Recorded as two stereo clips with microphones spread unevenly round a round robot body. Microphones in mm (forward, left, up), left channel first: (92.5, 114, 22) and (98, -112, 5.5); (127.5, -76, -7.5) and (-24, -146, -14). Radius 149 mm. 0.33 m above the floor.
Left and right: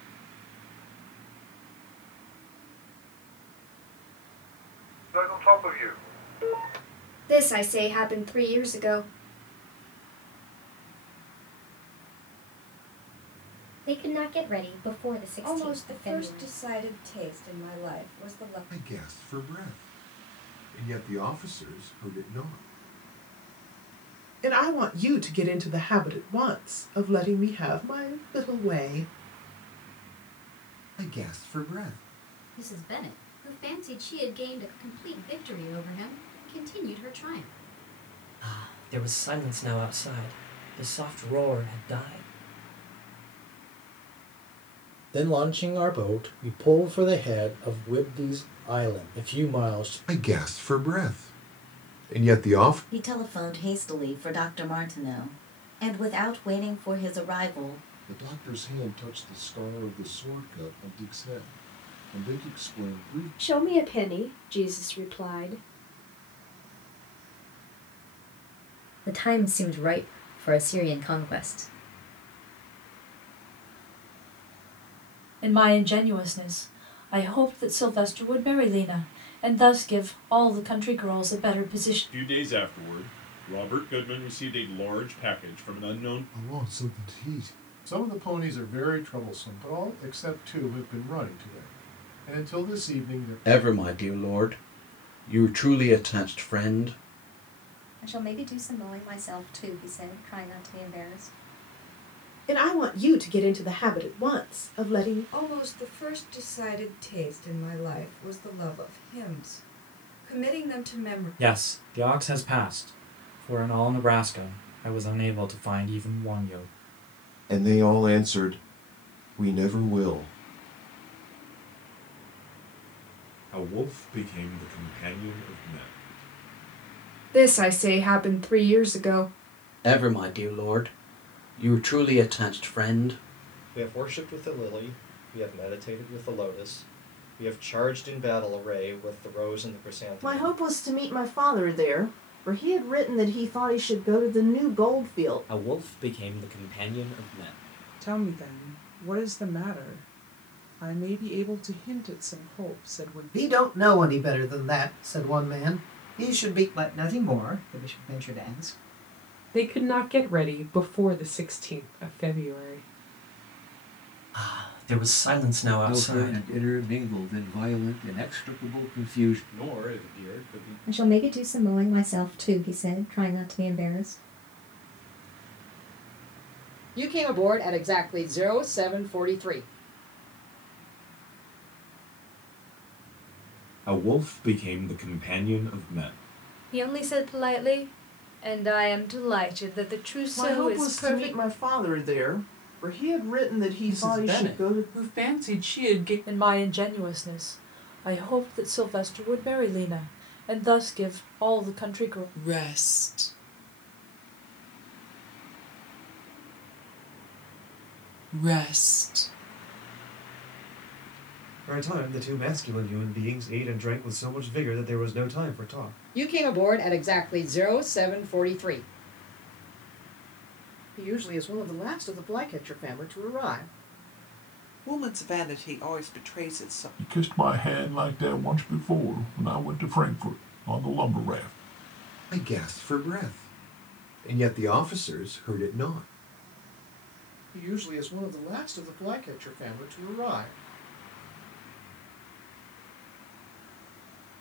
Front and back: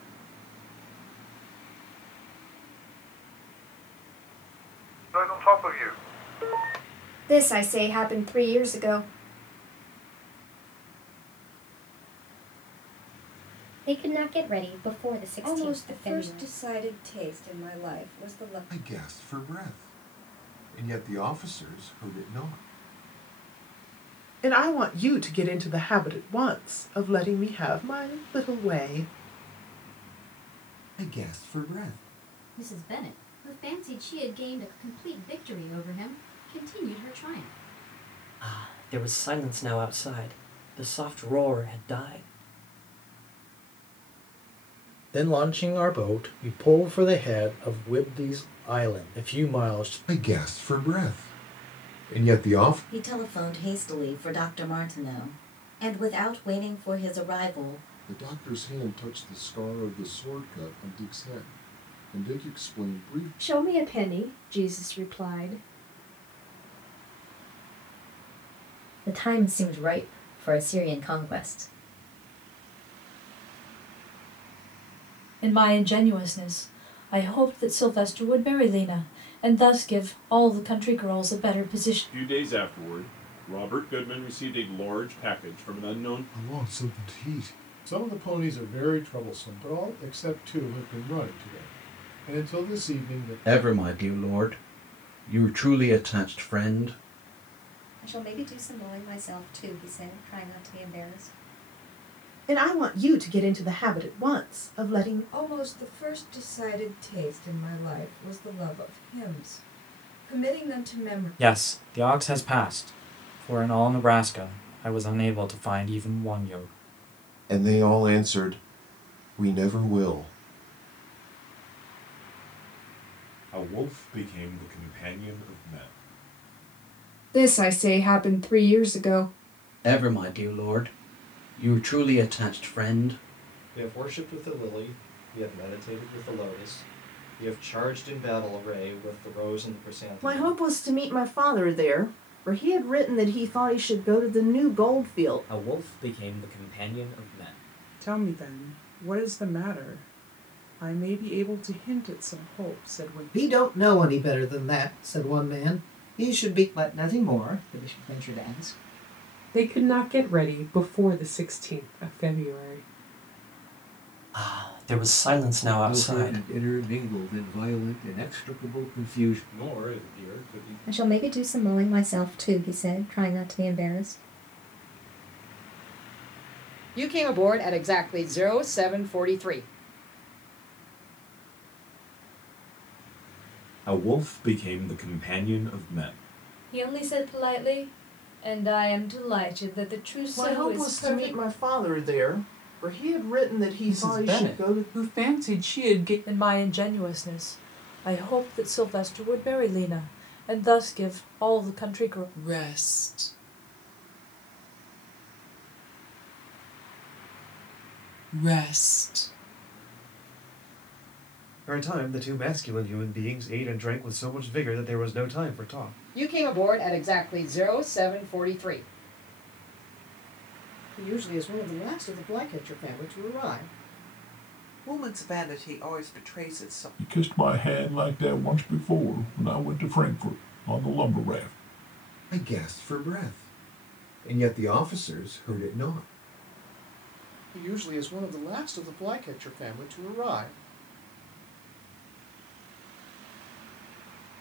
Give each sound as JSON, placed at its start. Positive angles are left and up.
{"t": 5.1, "sound": "a man speaking", "azimuth_deg": -70, "distance_m": 1.0}
{"t": 7.3, "sound": "a woman speaking", "azimuth_deg": -90, "distance_m": 1.6}
{"t": 13.9, "sound": "a woman speaking", "azimuth_deg": -130, "distance_m": 1.4}
{"t": 15.4, "sound": "a woman speaking", "azimuth_deg": -135, "distance_m": 1.6}
{"t": 18.7, "sound": "a man speaking", "azimuth_deg": -65, "distance_m": 2.5}
{"t": 24.4, "sound": "a woman speaking", "azimuth_deg": -55, "distance_m": 1.5}
{"t": 31.0, "sound": "a man speaking", "azimuth_deg": -25, "distance_m": 2.5}
{"t": 32.6, "sound": "a woman speaking", "azimuth_deg": 55, "distance_m": 2.0}
{"t": 38.4, "sound": "a man speaking", "azimuth_deg": -55, "distance_m": 1.8}
{"t": 45.1, "sound": "a man speaking", "azimuth_deg": -55, "distance_m": 1.0}
{"t": 50.1, "sound": "a man speaking", "azimuth_deg": -10, "distance_m": 1.0}
{"t": 52.9, "sound": "a woman speaking", "azimuth_deg": -15, "distance_m": 2.0}
{"t": 58.1, "sound": "a man speaking", "azimuth_deg": -35, "distance_m": 2.0}
{"t": 63.4, "sound": "a woman speaking", "azimuth_deg": 145, "distance_m": 1.1}
{"t": 69.1, "sound": "a woman speaking", "azimuth_deg": 130, "distance_m": 1.1}
{"t": 75.4, "sound": "a woman speaking", "azimuth_deg": -30, "distance_m": 2.5}
{"t": 82.1, "sound": "a man speaking", "azimuth_deg": 70, "distance_m": 1.7}
{"t": 86.3, "sound": "a man speaking", "azimuth_deg": -65, "distance_m": 0.9}
{"t": 87.9, "sound": "a man speaking", "azimuth_deg": -10, "distance_m": 2.5}
{"t": 93.5, "sound": "a man speaking", "azimuth_deg": 135, "distance_m": 1.1}
{"t": 98.0, "sound": "a woman speaking", "azimuth_deg": -15, "distance_m": 2.5}
{"t": 102.5, "sound": "a woman speaking", "azimuth_deg": 155, "distance_m": 1.0}
{"t": 105.3, "sound": "a woman speaking", "azimuth_deg": 55, "distance_m": 2.0}
{"t": 111.4, "sound": "a man speaking", "azimuth_deg": -65, "distance_m": 1.3}
{"t": 117.5, "sound": "a man speaking", "azimuth_deg": -130, "distance_m": 1.0}
{"t": 123.5, "sound": "a man speaking", "azimuth_deg": 110, "distance_m": 1.4}
{"t": 127.3, "sound": "a woman speaking", "azimuth_deg": -15, "distance_m": 1.6}
{"t": 129.8, "sound": "a man speaking", "azimuth_deg": 30, "distance_m": 1.6}
{"t": 133.8, "sound": "a man speaking", "azimuth_deg": 45, "distance_m": 1.7}
{"t": 140.2, "sound": "a woman speaking", "azimuth_deg": -105, "distance_m": 1.0}
{"t": 145.5, "sound": "a man speaking", "azimuth_deg": 50, "distance_m": 1.0}
{"t": 148.0, "sound": "a woman speaking", "azimuth_deg": -115, "distance_m": 0.8}
{"t": 153.3, "sound": "a man speaking", "azimuth_deg": -15, "distance_m": 2.5}
{"t": 156.8, "sound": "a man speaking", "azimuth_deg": -35, "distance_m": 2.5}
{"t": 159.5, "sound": "a woman speaking", "azimuth_deg": -150, "distance_m": 0.9}
{"t": 164.3, "sound": "a man speaking", "azimuth_deg": -90, "distance_m": 2.0}
{"t": 165.9, "sound": "a man speaking", "azimuth_deg": -5, "distance_m": 2.5}
{"t": 169.5, "sound": "a man speaking", "azimuth_deg": -10, "distance_m": 2.0}
{"t": 170.9, "sound": "a woman speaking", "azimuth_deg": -120, "distance_m": 1.0}
{"t": 177.0, "sound": "a woman speaking", "azimuth_deg": -70, "distance_m": 1.1}
{"t": 183.9, "sound": "a man speaking", "azimuth_deg": -30, "distance_m": 1.8}
{"t": 186.7, "sound": "a woman speaking", "azimuth_deg": -5, "distance_m": 1.3}
{"t": 190.4, "sound": "a woman speaking", "azimuth_deg": -140, "distance_m": 1.5}
{"t": 193.9, "sound": "a woman speaking", "azimuth_deg": -100, "distance_m": 1.7}
{"t": 196.3, "sound": "a woman speaking", "azimuth_deg": -35, "distance_m": 1.0}
{"t": 202.3, "sound": "a woman speaking", "azimuth_deg": 70, "distance_m": 1.0}
{"t": 208.3, "sound": "a woman speaking", "azimuth_deg": -25, "distance_m": 2.5}
{"t": 211.7, "sound": "a man speaking", "azimuth_deg": -55, "distance_m": 1.7}
{"t": 216.2, "sound": "a woman speaking", "azimuth_deg": 80, "distance_m": 1.1}
{"t": 221.0, "sound": "a man speaking", "azimuth_deg": 5, "distance_m": 1.1}
{"t": 224.9, "sound": "a woman speaking", "azimuth_deg": 80, "distance_m": 0.9}
{"t": 227.0, "sound": "a man speaking", "azimuth_deg": -20, "distance_m": 2.5}
{"t": 232.3, "sound": "a man speaking", "azimuth_deg": 40, "distance_m": 1.4}
{"t": 237.5, "sound": "a man speaking", "azimuth_deg": -125, "distance_m": 1.2}